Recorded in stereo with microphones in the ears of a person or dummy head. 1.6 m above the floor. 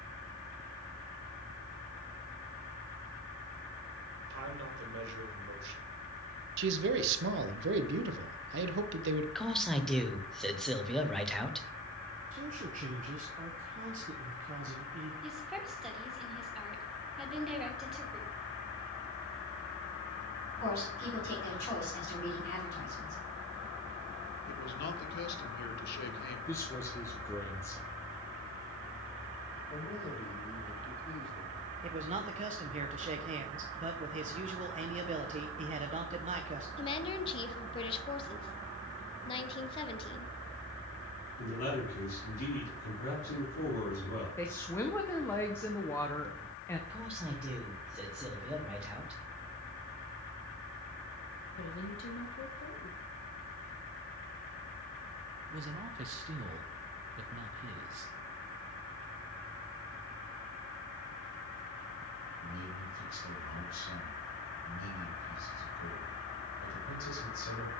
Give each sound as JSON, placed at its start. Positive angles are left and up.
{"t": 4.3, "sound": "a man speaking", "side_deg": -65, "distance_m": 1.8}
{"t": 6.6, "sound": "a man speaking", "side_deg": -65, "distance_m": 1.0}
{"t": 9.3, "sound": "a man speaking", "side_deg": 0, "distance_m": 1.1}
{"t": 12.3, "sound": "a man speaking", "side_deg": -35, "distance_m": 0.9}
{"t": 15.2, "sound": "a woman speaking", "side_deg": 0, "distance_m": 2.0}
{"t": 20.6, "sound": "a woman speaking", "side_deg": 50, "distance_m": 4.5}
{"t": 24.5, "sound": "a man speaking", "side_deg": 55, "distance_m": 1.3}
{"t": 26.5, "sound": "a man speaking", "side_deg": 15, "distance_m": 0.9}
{"t": 29.7, "sound": "a man speaking", "side_deg": 30, "distance_m": 2.0}
{"t": 31.8, "sound": "a man speaking", "side_deg": -30, "distance_m": 1.0}
{"t": 36.8, "sound": "a woman speaking", "side_deg": 30, "distance_m": 0.9}
{"t": 41.4, "sound": "a man speaking", "side_deg": 45, "distance_m": 4.0}
{"t": 44.4, "sound": "a woman speaking", "side_deg": 15, "distance_m": 0.7}
{"t": 46.9, "sound": "a man speaking", "side_deg": -10, "distance_m": 1.3}
{"t": 51.5, "sound": "a woman speaking", "side_deg": 55, "distance_m": 1.0}
{"t": 55.5, "sound": "a man speaking", "side_deg": -35, "distance_m": 0.7}
{"t": 62.4, "sound": "a man speaking", "side_deg": 75, "distance_m": 3.5}